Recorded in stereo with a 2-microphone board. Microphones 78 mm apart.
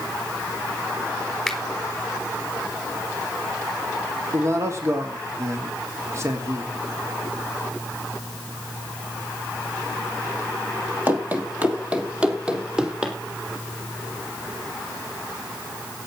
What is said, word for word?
Pilaros go. Ayan. Send.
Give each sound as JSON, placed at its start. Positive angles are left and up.
{"t": 1.5, "sound": "a finger snap", "side_deg": 0, "distance_m": 4.0}
{"t": 4.3, "sound": "a man speaking", "side_deg": -40, "distance_m": 3.0}
{"t": 11.1, "sound": "running footsteps", "side_deg": -25, "distance_m": 3.0}